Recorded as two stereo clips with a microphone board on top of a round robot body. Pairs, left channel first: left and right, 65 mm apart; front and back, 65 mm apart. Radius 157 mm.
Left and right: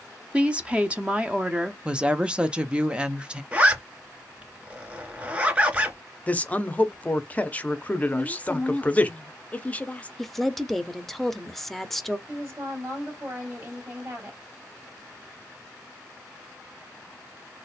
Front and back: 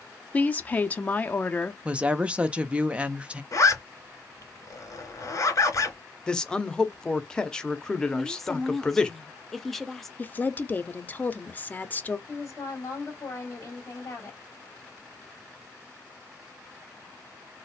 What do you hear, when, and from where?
0.3 s a woman speaking: 35° right, 0.8 m
1.9 s a woman speaking: 140° right, 0.8 m
3.5 s a zipper: 25° right, 2.5 m
6.3 s a man speaking: 60° left, 0.9 m
8.1 s a woman speaking: 80° left, 0.9 m
10.2 s a woman speaking: 5° left, 0.9 m
12.3 s a woman speaking: 45° right, 2.5 m